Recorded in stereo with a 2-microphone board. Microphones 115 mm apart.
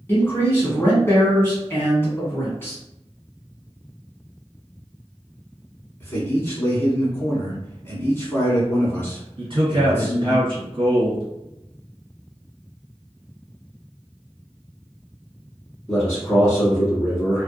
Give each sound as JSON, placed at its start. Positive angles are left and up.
{"t": 0.1, "sound": "a man speaking", "side_deg": 20, "distance_m": 1.2}
{"t": 6.0, "sound": "a man speaking", "side_deg": 20, "distance_m": 1.1}
{"t": 9.4, "sound": "a man speaking", "side_deg": -45, "distance_m": 1.9}
{"t": 15.9, "sound": "a man speaking", "side_deg": 5, "distance_m": 1.2}